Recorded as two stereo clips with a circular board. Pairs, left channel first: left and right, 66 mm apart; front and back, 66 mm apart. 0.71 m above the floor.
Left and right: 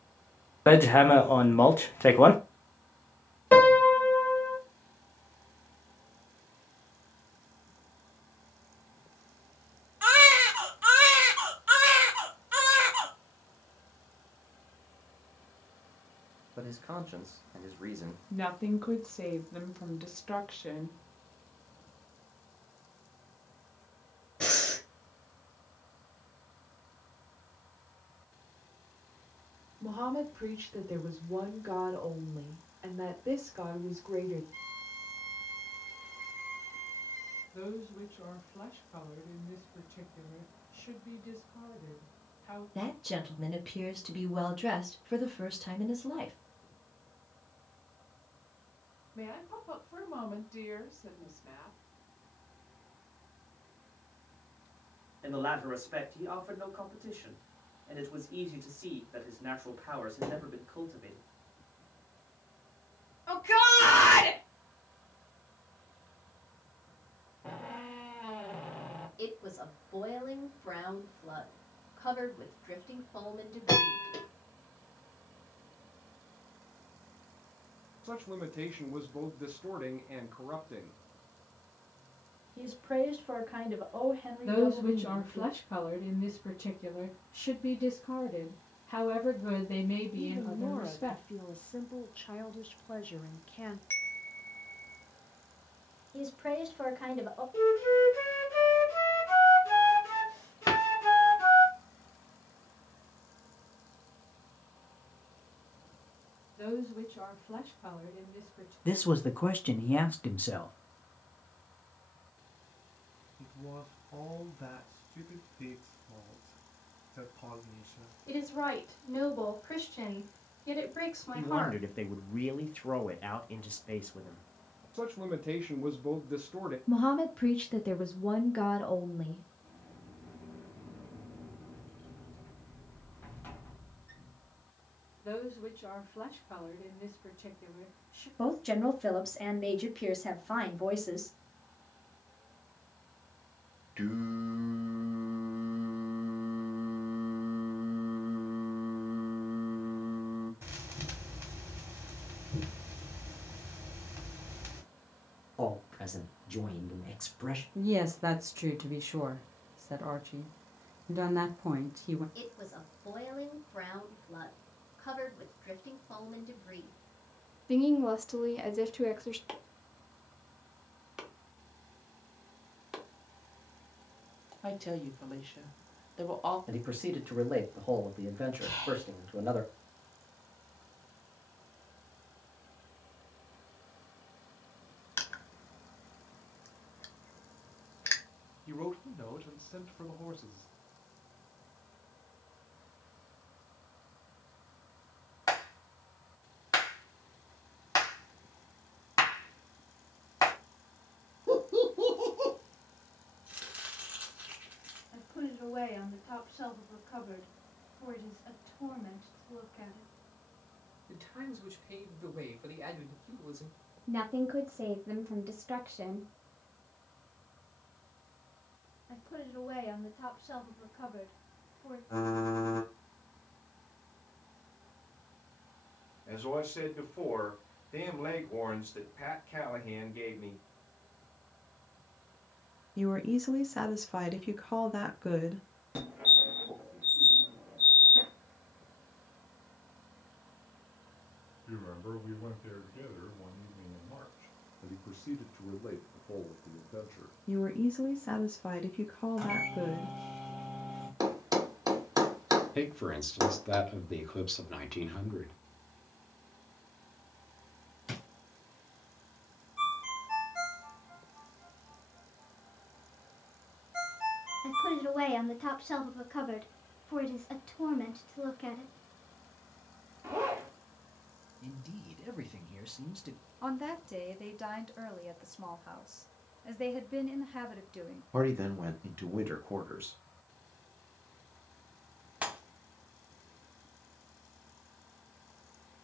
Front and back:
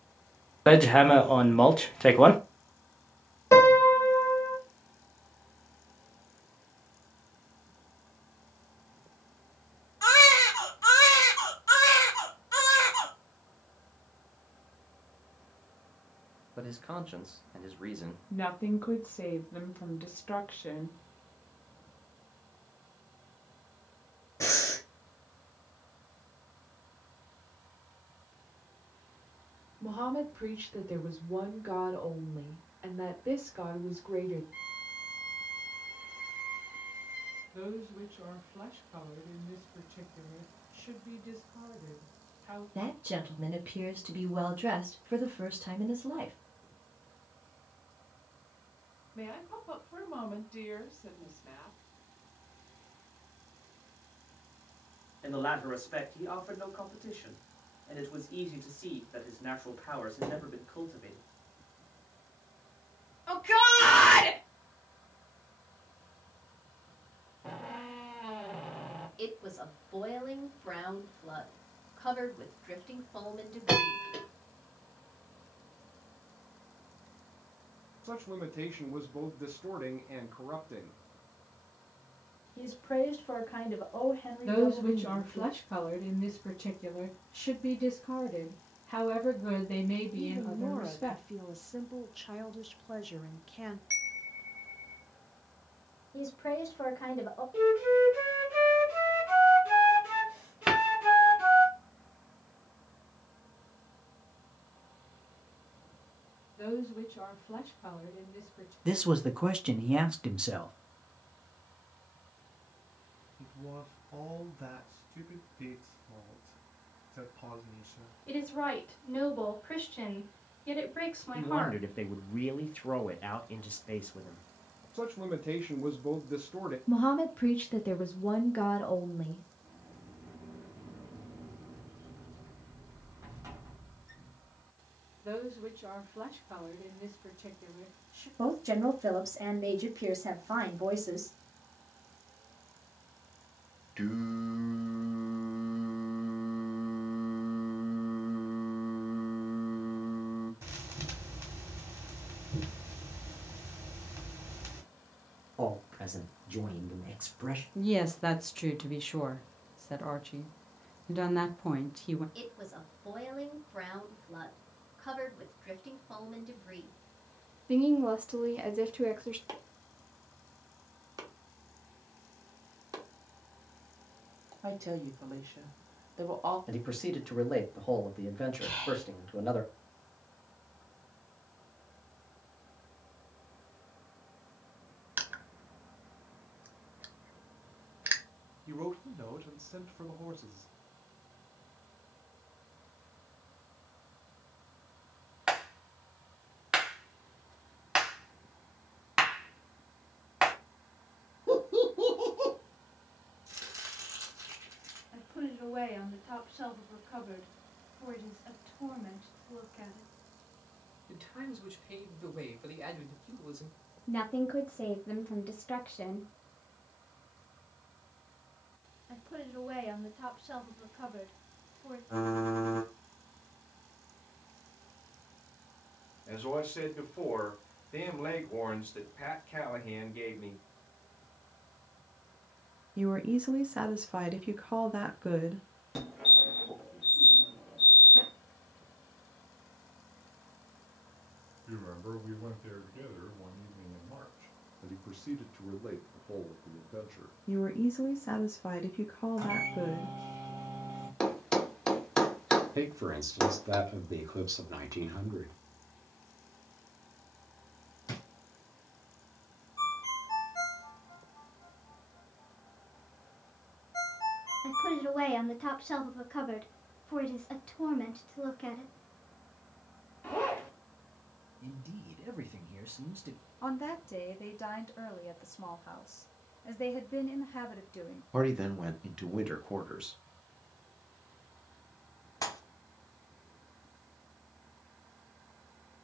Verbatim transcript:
Sledgehammer on mulch, take one. But his conscience and his reason. Nothing could save them from destruction. Muhammad preached that there was one God only, and that this God was greater. Those which are flesh-colored in this particular should be discarded. How that gentleman appears to be well-dressed for the first time in his life. May I pop up for a moment, dear, said Miss Mapp. In the latter respect, he offered no competition, and it was easy to see that his natural powers had never been cultivated. Oh, God! It was a boiling brown flood, covered with drifting foam and debris. Such limitation was both distorting and corrupting. He is praised for a kind of O. Henry. Those which are flesh-colored in this particular should be discarded, however good they may be in other Nora respects. Could feel a simple, childish pleasure in can. He is praised for a kind of O. Those which are flesh-colored in this particular. This was the question he asked himself. It was all that stupid pig's fault, said Polynesia. It is right, noble, Christian, yet it breaks my he heart. He wondered if they would really throw it out into space with him. Such limitation was both distorting. Muhammad preached that there was one God only. Those which are flesh-colored in this particular. Both General Phillips and Major Pierce have fine voices. Do. All present joined in expression. Yes, that's true, to be sure, said Archie. And on that point, he went. It was a boiling brown flood, covered with drifting foam and debris. Singing lustily as if to exercise. I tell you, Felicia, there will often. And he proceeded to relate the whole of the adventure, bursting into another. He wrote a note and sent for the horses. Away on the top shelf of her cupboard, for it is a torment to look at it. The times which paved the way for the advent of feudalism. Nothing could save them from destruction. I put it away on the top shelf of her cupboard, for it. As I said before, them leghorns that Pat Callahan gave me. You are easily satisfied if you call that good. You remember, we went there together one evening in March. And he proceeded to relate the whole of the adventure. You are easily satisfied if you call that good. Take, for instance, that of the eclipse of nineteen hundred. Away on the top shelf of a cupboard, for it is a torment to look at it. Indeed, everything here seems to. On that day, they dined early at the small house, as they had been in the habit of doing. The party then went into winter quarters.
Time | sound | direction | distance
0.7 | hammering | 75° left | 0.6 m
3.5 | a piano | 35° left | 0.5 m
10.0 | a baby crying | 30° right | 0.8 m
16.6 | a man speaking | 110° right | 0.8 m
18.3 | a woman speaking | 25° left | 0.9 m
24.4 | breathing | 25° left | 1.3 m
29.8 | a woman speaking | 130° right | 1.5 m
34.5 | a violin | 115° right | 1.5 m
37.5 | a woman speaking | 135° left | 1.9 m
42.8 | a woman speaking | 175° right | 1.0 m
49.1 | a woman speaking | 60° left | 1.7 m
55.2 | a man speaking | 55° right | 1.7 m
60.2 | a thud | 130° right | 0.9 m
63.3 | a shout | 75° left | 2.0 m
67.4 | a squeak | 70° left | 0.7 m
69.2 | a woman speaking | 85° left | 1.9 m
73.7 | a bell | 105° left | 1.6 m
78.0 | a man speaking | 145° right | 0.7 m
82.6 | a woman speaking | 35° right | 1.3 m
84.5 | a woman speaking | 70° left | 1.0 m
90.2 | a woman speaking | 95° left | 0.5 m
93.9 | a chime | 140° left | 0.7 m
96.1 | a woman speaking | 15° right | 1.2 m
97.5 | a flute | 120° left | 1.9 m
100.7 | a cupboard door | 100° left | 0.7 m
106.6 | a woman speaking | 45° left | 1.4 m
108.8 | a man speaking | 120° left | 0.6 m
113.4 | a man speaking | 135° left | 2 m
118.3 | a woman speaking | 65° left | 1.9 m
121.3 | a man speaking | 45° left | 0.7 m
124.9 | a man speaking | 135° right | 0.6 m
126.9 | a woman speaking | 40° left | 0.6 m
129.6 | a sliding door | 145° left | 1.6 m
135.2 | a woman speaking | 135° left | 1.4 m
138.4 | a woman speaking | 175° left | 1.0 m
144.0 | singing | 110° right | 0.8 m
150.6 | a thud | 135° right | 1.5 m
155.6 | a man speaking | 155° left | 1.2 m
157.8 | a woman speaking | 85° right | 0.7 m
162.3 | a woman speaking | 100° left | 1.9 m
167.7 | a woman speaking | straight behind | 0.5 m
169.5 | chopping | 170° right | 0.9 m
174.6 | a woman speaking | straight behind | 0.9 m
176.7 | a man speaking | 75° right | 1.2 m
178.6 | whispering | 70° left | 1.9 m
185.2 | crushing | 125° left | 0.6 m
188.7 | a man speaking | 150° left | 0.8 m
195.5 | a clap | 105° left | 1.1 m
201.5 | laughter | 130° right | 1.1 m
203.5 | chopping | 150° right | 1.2 m
205.1 | a woman speaking | 115° left | 1.9 m
211.1 | a man speaking | 110° right | 1.5 m
214.1 | a woman speaking | 60° right | 0.7 m
219.1 | a woman speaking | 100° left | 1.2 m
222.1 | typing on a keyboard | 120° left | 1.8 m
226.3 | a man speaking | 55° left | 1.5 m
233.0 | a woman speaking | 175° left | 0.5 m
235.9 | a fire alarm | 110° right | 1.5 m
241.7 | a man speaking | 125° left | 1.9 m
244.8 | a man speaking | 95° left | 0.7 m
247.5 | a woman speaking | 35° left | 0.6 m
249.4 | a microwave | 170° right | 1.4 m
251.2 | a thud | 80° right | 0.7 m
252.8 | a man speaking | 175° left | 1.0 m
258.1 | a drawer | straight ahead | 1.1 m
259.8 | a ringtone | 15° right | 0.6 m
264.6 | a woman speaking | 45° left | 1.0 m
270.2 | a zipper | 60° right | 1.5 m
271.6 | a man speaking | 165° right | 0.8 m
273.6 | a woman speaking | 15° right | 0.9 m
278.3 | a man speaking | 110° right | 0.7 m
282.4 | a pop | 25° right | 0.5 m